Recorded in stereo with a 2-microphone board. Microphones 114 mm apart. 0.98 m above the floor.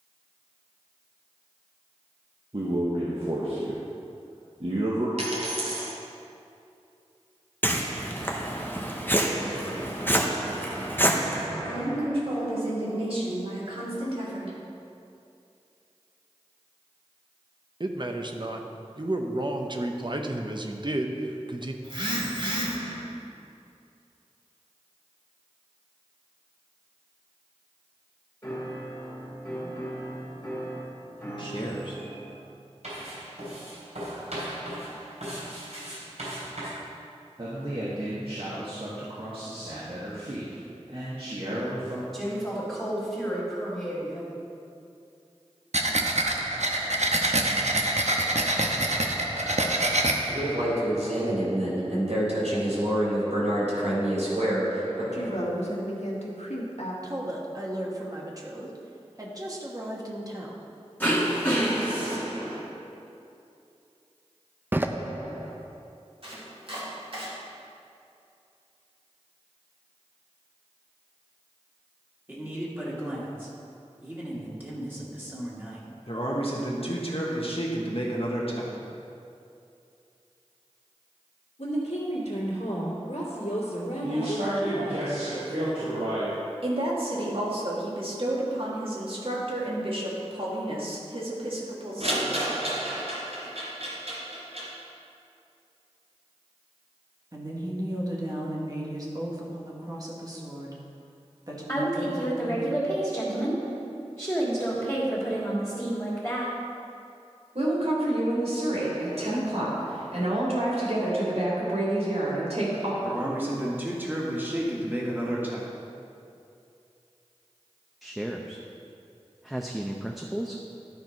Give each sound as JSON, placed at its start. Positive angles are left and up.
{"t": 2.5, "sound": "a man speaking", "side_deg": -60, "distance_m": 1.1}
{"t": 5.2, "sound": "a dropped coin", "side_deg": -70, "distance_m": 2.0}
{"t": 7.6, "sound": "a whoosh", "side_deg": 20, "distance_m": 1.0}
{"t": 11.6, "sound": "a woman speaking", "side_deg": -60, "distance_m": 3.5}
{"t": 17.8, "sound": "a man speaking", "side_deg": -45, "distance_m": 0.7}
{"t": 21.8, "sound": "a phone buzzing", "side_deg": -45, "distance_m": 1.6}
{"t": 28.4, "sound": "a piano", "side_deg": 20, "distance_m": 2.5}
{"t": 31.4, "sound": "a man speaking", "side_deg": 45, "distance_m": 0.9}
{"t": 32.8, "sound": "writing", "side_deg": -85, "distance_m": 3.5}
{"t": 37.4, "sound": "a man speaking", "side_deg": -55, "distance_m": 1.5}
{"t": 42.1, "sound": "a woman speaking", "side_deg": 5, "distance_m": 3.0}
{"t": 45.7, "sound": "breathing", "side_deg": -80, "distance_m": 0.8}
{"t": 50.3, "sound": "a man speaking", "side_deg": -75, "distance_m": 3.5}
{"t": 55.1, "sound": "a woman speaking", "side_deg": 70, "distance_m": 1.5}
{"t": 57.0, "sound": "a woman speaking", "side_deg": -35, "distance_m": 1.2}
{"t": 61.0, "sound": "throat clearing", "side_deg": 15, "distance_m": 2.5}
{"t": 64.7, "sound": "a door slam", "side_deg": -15, "distance_m": 0.5}
{"t": 66.2, "sound": "chopping", "side_deg": -55, "distance_m": 2.0}
{"t": 72.3, "sound": "a man speaking", "side_deg": -20, "distance_m": 1.7}
{"t": 76.1, "sound": "a man speaking", "side_deg": 55, "distance_m": 1.3}
{"t": 81.6, "sound": "a woman speaking", "side_deg": 75, "distance_m": 2.0}
{"t": 84.0, "sound": "a man speaking", "side_deg": -85, "distance_m": 3.0}
{"t": 86.6, "sound": "a woman speaking", "side_deg": -55, "distance_m": 1.9}
{"t": 92.0, "sound": "a rattle", "side_deg": -70, "distance_m": 3.0}
{"t": 97.3, "sound": "a woman speaking", "side_deg": -35, "distance_m": 1.6}
{"t": 101.7, "sound": "a woman speaking", "side_deg": 25, "distance_m": 2.5}
{"t": 107.5, "sound": "a woman speaking", "side_deg": -70, "distance_m": 3.0}
{"t": 113.0, "sound": "a man speaking", "side_deg": -20, "distance_m": 1.7}
{"t": 118.0, "sound": "a man speaking", "side_deg": 0, "distance_m": 0.5}